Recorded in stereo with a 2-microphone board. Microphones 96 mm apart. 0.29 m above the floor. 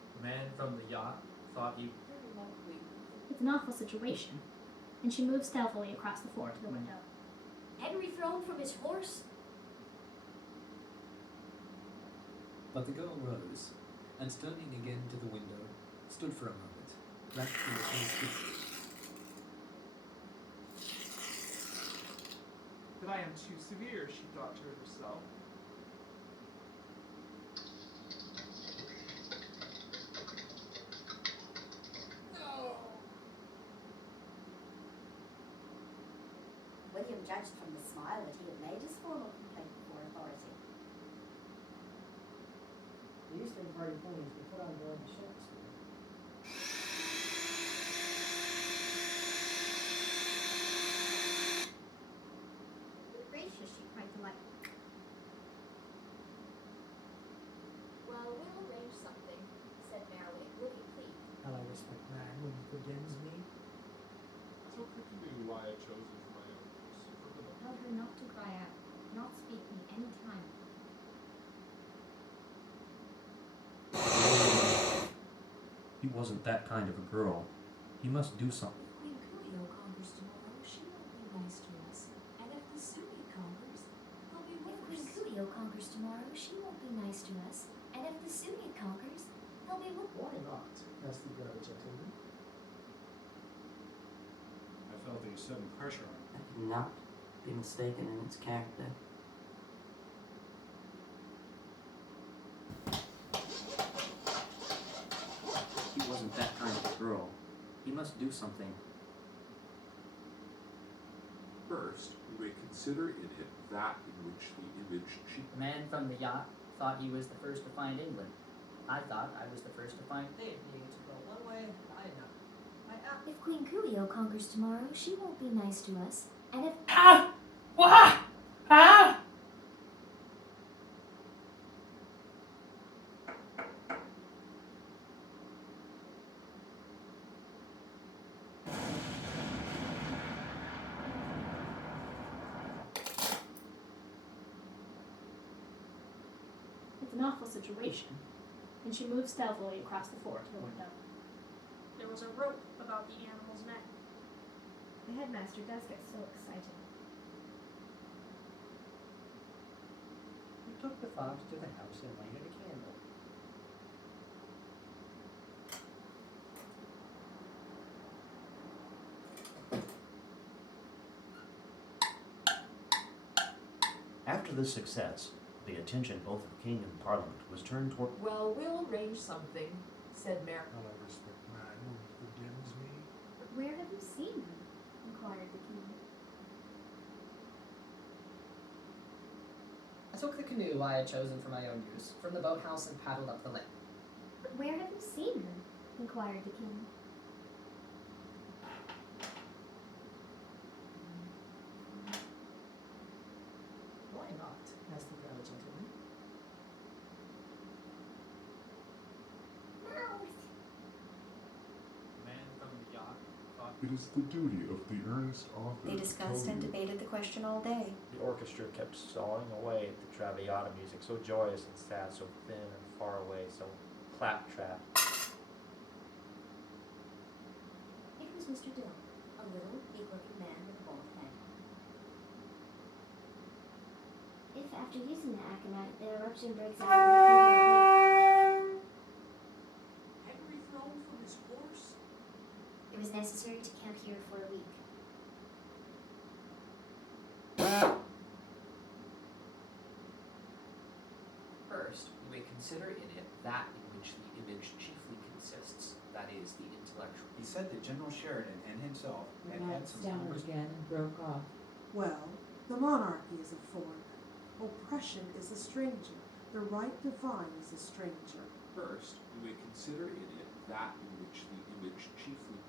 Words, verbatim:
The man from the yacht thought he... It's an awful situation. And she moves stealthily across the floor to the window. Henry thrown from his horse? But the girl rose, and turning again to the window, stood for a moment, wrapped in the face. That I am too severe, she thought to herself. William judged from the smile that he had made his formal complaint before authority. The Eastern Party ponies were put on board the ship. Gracious, she cried delighted. Well, we'll arrange something, said Merriwig, looking pleased. How I respect man when he condemns me. So quickly who I have chosen for my own use. Tell her not to cry out, not speak me any time. He wasn't that kind of a girl. He must do something. When Kuyo conquers tomorrow, she won't be nice to us. And if the Sugi conquers, they'll be with us. When Kuyo conquers tomorrow, she won't be nice to us. And if the Sugi conquers, they'll be with us. Why not? Asked the grave gentleman. I felt a sudden pressure on it. I could not be mistaken in its character. He wasn't that kind of a girl. He must do something. First, we may consider in it that in which the image she... The man from the yacht thought he was the first to find England. I thought I was the first to find... They needed to go one way, I know. I am... If Queen Kuyo conquers tomorrow, she won't be nice to us. And if... Ah! What? Ah! It's an awful situation, and she moves stealthily across the floor to the window. There was a rope about the animal's neck. The headmaster does get so excited. We took the fox to the house and lighted a candle. After this success, the attention both of King and Parliament was turned toward... Well, we'll arrange something, said Mayor. How I respect man when he condemns me. But where have you seen him? Inquired the King. I took the canoe I had chosen for my own use from the boathouse and paddled up the lake. But where have you seen him? Inquired the King. Why not? Asked the brother gentleman. Mouse! The man from the yacht thought... It is the duty of the earnest author. They discussed and debated the question all day. The orchestra kept sawing away at the Traviata music, so joyous and sad, so thin and far away, so claptrap. It was Mister Dill, a little, big-looking man with a bald head. If after using the aconite, the eruption breaks out... Henry thrown from his horse? It was necessary to camp here for a week. First, we may consider in it that in which the image chiefly consists, that is, the intellectual. He said that General Sheridan and himself had had some... stammered again and broke off. Well, the monarchy is a foreigner. Oppression is a stranger. The right divine is a stranger. First, we may consider in it that in which the image chiefly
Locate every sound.
0.1 s a man speaking: 35° right (ahead or behind), 2.5 m
2.0 s a woman speaking: 25° right (ahead or behind), 2.5 m
3.3 s a woman speaking: centre (ahead or behind), 3 m
7.8 s a woman speaking: 5° right (ahead or behind), 1.5 m
12.7 s a man speaking: 25° right (ahead or behind), 1.3 m
17.3 s tearing paper: 20° left (ahead or behind), 1.3 m
23.0 s a woman speaking: 10° left (ahead or behind), 1.9 m
27.6 s typing on a keyboard: 15° right (ahead or behind), 1.1 m
32.3 s a man speaking: 40° right (ahead or behind), 1.3 m
36.9 s a woman speaking: 20° right (ahead or behind), 2.5 m
43.3 s a man speaking: 20° right (ahead or behind), 1.4 m
46.4 s a blender: 5° left (ahead or behind), 0.5 m
53.1 s a woman speaking: 25° left (ahead or behind), 1.2 m
54.6 s a finger snap: 15° right (ahead or behind), 0.7 m
58.0 s a woman speaking: 55° right (ahead or behind), 1.9 m
61.4 s a man speaking: 55° right (ahead or behind), 1.6 m
64.6 s a man speaking: 40° right (ahead or behind), 1.6 m
67.6 s a woman speaking: 15° right (ahead or behind), 1.6 m
73.9 s snoring: 10° left (ahead or behind), 3.5 m
76.0 s a man speaking: 5° left (ahead or behind), 1.5 m
78.8 s a woman speaking: 40° right (ahead or behind), 2.5 m
84.7 s a woman speaking: 5° right (ahead or behind), 2 m
90.1 s a man speaking: 20° right (ahead or behind), 2.5 m
94.9 s a man speaking: centre (ahead or behind), 2.5 m
96.3 s a man speaking: 35° right (ahead or behind), 2.5 m
102.7 s a zipper: 30° right (ahead or behind), 3 m
106.0 s a man speaking: centre (ahead or behind), 3.5 m
111.7 s a man speaking: 35° right (ahead or behind), 2.0 m
115.5 s a man speaking: 45° right (ahead or behind), 1.2 m
120.4 s a man speaking: 40° right (ahead or behind), 2.5 m
123.3 s a woman speaking: 45° right (ahead or behind), 1.8 m
126.9 s a scream: 20° right (ahead or behind), 2.5 m
133.3 s knocking: 35° right (ahead or behind), 0.9 m
138.7 s an explosion: 30° right (ahead or behind), 0.9 m
142.9 s a crack: 55° right (ahead or behind), 1.4 m
147.0 s a woman speaking: 40° right (ahead or behind), 1.8 m
152.0 s a woman speaking: 5° right (ahead or behind), 3.5 m
155.1 s a woman speaking: 20° left (ahead or behind), 1.7 m
160.7 s a man speaking: 5° left (ahead or behind), 1.4 m
165.7 s a sliding door: 20° right (ahead or behind), 2 m
172.0 s ticking: 75° right (ahead or behind), 0.8 m
174.3 s a man speaking: 5° left (ahead or behind), 1.3 m
178.2 s a woman speaking: 25° left (ahead or behind), 1.1 m
180.7 s a man speaking: 10° left (ahead or behind), 1.3 m
183.4 s a woman speaking: 35° right (ahead or behind), 1.8 m
190.1 s a man speaking: 45° right (ahead or behind), 1.6 m
194.4 s a woman speaking: 10° left (ahead or behind), 1.8 m
198.6 s a squeak: 15° right (ahead or behind), 3 m
204.1 s a man speaking: centre (ahead or behind), 2 m
209.8 s a child speaking: centre (ahead or behind), 3.5 m
212.2 s a man speaking: 20° right (ahead or behind), 1.5 m
213.8 s a man speaking: 25° right (ahead or behind), 1.3 m
215.9 s a woman speaking: 25° right (ahead or behind), 1.3 m
218.1 s a man speaking: 5° left (ahead or behind), 1.3 m
224.9 s dishes clattering: 20° left (ahead or behind), 0.7 m
228.2 s a woman speaking: 40° right (ahead or behind), 1.1 m
234.5 s a woman speaking: 15° right (ahead or behind), 2.5 m
236.8 s a flute: 35° left (ahead or behind), 1.0 m
240.2 s a woman speaking: 40° right (ahead or behind), 2.5 m
242.9 s a woman speaking: 30° right (ahead or behind), 2.5 m
247.6 s a drill: 10° right (ahead or behind), 0.8 m
251.7 s a man speaking: 15° right (ahead or behind), 1.4 m
257.4 s a man speaking: 35° right (ahead or behind), 1.7 m
259.4 s a woman speaking: 15° right (ahead or behind), 3 m
261.9 s a woman speaking: 35° right (ahead or behind), 1.8 m
268.8 s a man speaking: 5° right (ahead or behind), 3 m